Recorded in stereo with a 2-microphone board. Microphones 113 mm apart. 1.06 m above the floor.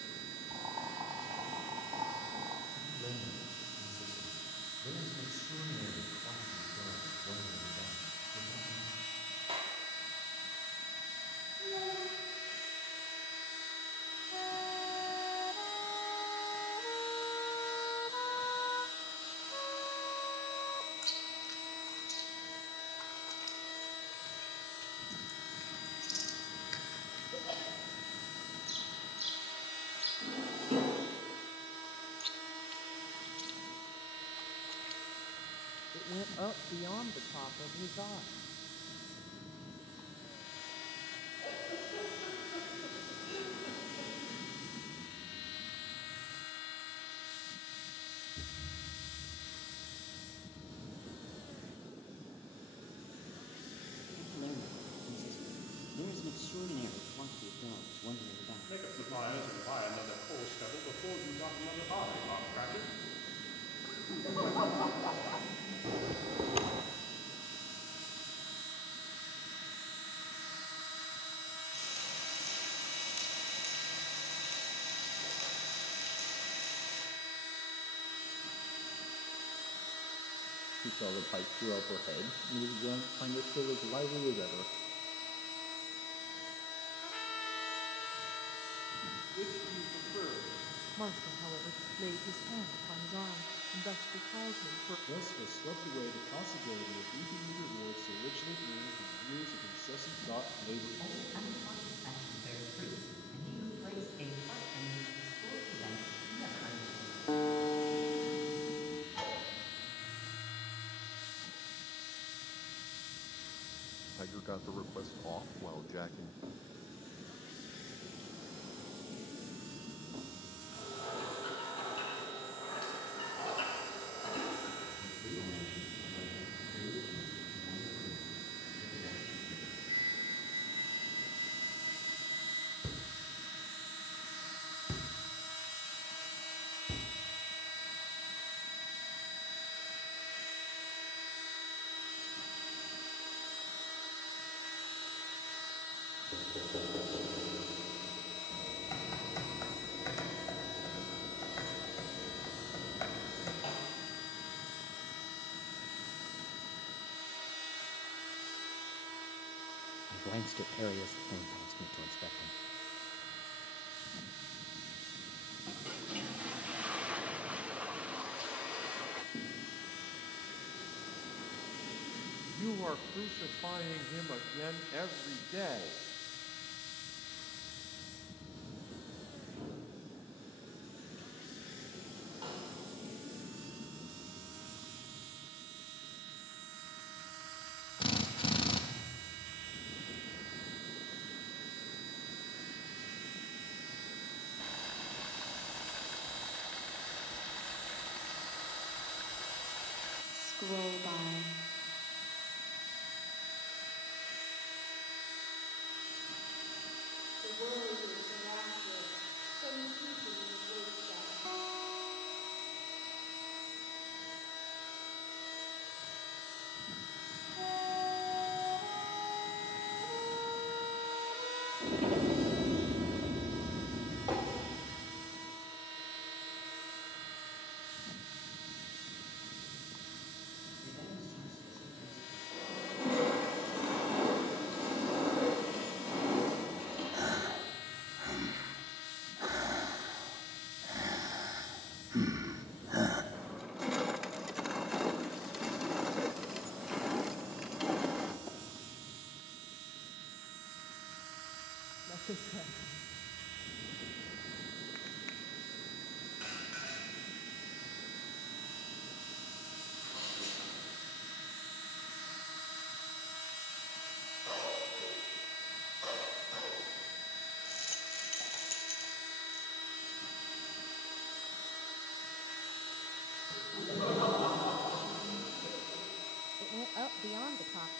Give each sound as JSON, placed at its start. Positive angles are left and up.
{"t": 0.5, "sound": "boiling", "side_deg": -50, "distance_m": 3.5}
{"t": 2.7, "sound": "a man speaking", "side_deg": -30, "distance_m": 4.5}
{"t": 9.5, "sound": "a clap", "side_deg": -60, "distance_m": 2.0}
{"t": 11.6, "sound": "a child speaking", "side_deg": -65, "distance_m": 8.0}
{"t": 14.3, "sound": "a flute", "side_deg": 30, "distance_m": 0.6}
{"t": 21.0, "sound": "chewing", "side_deg": 30, "distance_m": 3.0}
{"t": 27.3, "sound": "a sneeze", "side_deg": 45, "distance_m": 5.5}
{"t": 28.7, "sound": "a bird", "side_deg": -80, "distance_m": 5.0}
{"t": 30.2, "sound": "a drawer", "side_deg": -80, "distance_m": 6.0}
{"t": 32.2, "sound": "chewing", "side_deg": -60, "distance_m": 1.4}
{"t": 35.9, "sound": "a woman speaking", "side_deg": 45, "distance_m": 1.0}
{"t": 41.4, "sound": "a giggle", "side_deg": 70, "distance_m": 4.0}
{"t": 48.4, "sound": "a thud", "side_deg": 70, "distance_m": 1.3}
{"t": 54.2, "sound": "a man speaking", "side_deg": 70, "distance_m": 1.9}
{"t": 58.7, "sound": "a man speaking", "side_deg": 60, "distance_m": 3.5}
{"t": 63.8, "sound": "laughter", "side_deg": 40, "distance_m": 1.9}
{"t": 65.8, "sound": "a bell", "side_deg": -65, "distance_m": 1.4}
{"t": 71.7, "sound": "frying", "side_deg": -75, "distance_m": 8.0}
{"t": 80.8, "sound": "a man speaking", "side_deg": 50, "distance_m": 0.9}
{"t": 87.0, "sound": "a trumpet", "side_deg": 0, "distance_m": 1.2}
{"t": 89.3, "sound": "a man speaking", "side_deg": 70, "distance_m": 2.5}
{"t": 91.0, "sound": "a woman speaking", "side_deg": -30, "distance_m": 1.2}
{"t": 95.1, "sound": "a man speaking", "side_deg": 60, "distance_m": 1.6}
{"t": 101.0, "sound": "a man speaking", "side_deg": -5, "distance_m": 8.0}
{"t": 107.3, "sound": "a guitar", "side_deg": 45, "distance_m": 0.8}
{"t": 109.2, "sound": "a bell", "side_deg": 0, "distance_m": 6.0}
{"t": 114.2, "sound": "a man speaking", "side_deg": 35, "distance_m": 0.7}
{"t": 116.4, "sound": "a cupboard door", "side_deg": -50, "distance_m": 1.2}
{"t": 120.7, "sound": "dishes clattering", "side_deg": 50, "distance_m": 8.0}
{"t": 125.0, "sound": "a man speaking", "side_deg": -20, "distance_m": 8.5}
{"t": 129.9, "sound": "a flute", "side_deg": -55, "distance_m": 1.1}
{"t": 132.8, "sound": "a thud", "side_deg": -20, "distance_m": 0.7}
{"t": 146.3, "sound": "knocking", "side_deg": 5, "distance_m": 2.5}
{"t": 148.5, "sound": "typing on a keyboard", "side_deg": 30, "distance_m": 3.0}
{"t": 153.6, "sound": "a snare drum", "side_deg": 65, "distance_m": 3.5}
{"t": 160.1, "sound": "a man speaking", "side_deg": 55, "distance_m": 0.5}
{"t": 165.7, "sound": "a toilet flushing", "side_deg": -10, "distance_m": 0.7}
{"t": 169.3, "sound": "a thud", "side_deg": 15, "distance_m": 7.5}
{"t": 172.5, "sound": "a man speaking", "side_deg": -20, "distance_m": 1.4}
{"t": 179.3, "sound": "a cupboard door", "side_deg": -80, "distance_m": 6.5}
{"t": 182.4, "sound": "a snare drum", "side_deg": -50, "distance_m": 4.5}
{"t": 188.0, "sound": "a drill", "side_deg": 50, "distance_m": 1.9}
{"t": 194.6, "sound": "boiling", "side_deg": 10, "distance_m": 0.9}
{"t": 200.3, "sound": "a woman speaking", "side_deg": -35, "distance_m": 2.0}
{"t": 207.4, "sound": "a woman speaking", "side_deg": -65, "distance_m": 4.5}
{"t": 211.4, "sound": "a guitar", "side_deg": -40, "distance_m": 1.9}
{"t": 217.6, "sound": "a flute", "side_deg": -70, "distance_m": 3.0}
{"t": 221.8, "sound": "an explosion", "side_deg": -80, "distance_m": 1.7}
{"t": 224.3, "sound": "tapping", "side_deg": -45, "distance_m": 6.5}
{"t": 230.8, "sound": "a man speaking", "side_deg": -35, "distance_m": 8.5}
{"t": 232.5, "sound": "crushing", "side_deg": -15, "distance_m": 9.5}
{"t": 237.1, "sound": "a gasp", "side_deg": -30, "distance_m": 1.1}
{"t": 243.3, "sound": "crushing", "side_deg": -5, "distance_m": 1.1}
{"t": 248.5, "sound": "tapping", "side_deg": 20, "distance_m": 2.0}
{"t": 252.1, "sound": "a crack", "side_deg": 30, "distance_m": 1.4}
{"t": 256.4, "sound": "dishes clattering", "side_deg": -10, "distance_m": 7.5}
{"t": 260.0, "sound": "a sneeze", "side_deg": 35, "distance_m": 10.0}
{"t": 264.4, "sound": "a cough", "side_deg": 0, "distance_m": 5.0}
{"t": 267.6, "sound": "a rattle", "side_deg": 65, "distance_m": 1.6}
{"t": 273.5, "sound": "laughter", "side_deg": 65, "distance_m": 7.0}
{"t": 276.6, "sound": "a woman speaking", "side_deg": -50, "distance_m": 0.5}